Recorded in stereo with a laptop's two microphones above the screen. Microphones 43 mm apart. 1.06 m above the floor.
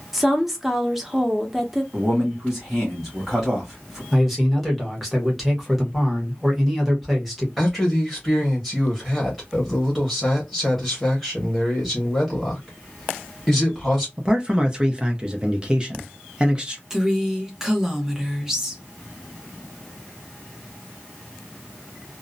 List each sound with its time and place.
0.1 s a woman speaking: 5° right (ahead or behind), 0.9 m
1.9 s a man speaking: 10° right (ahead or behind), 1.5 m
4.1 s a man speaking: centre (ahead or behind), 1.0 m
7.6 s a man speaking: 5° right (ahead or behind), 1.2 m
14.2 s a man speaking: 20° right (ahead or behind), 0.7 m
16.9 s a woman speaking: 10° right (ahead or behind), 0.7 m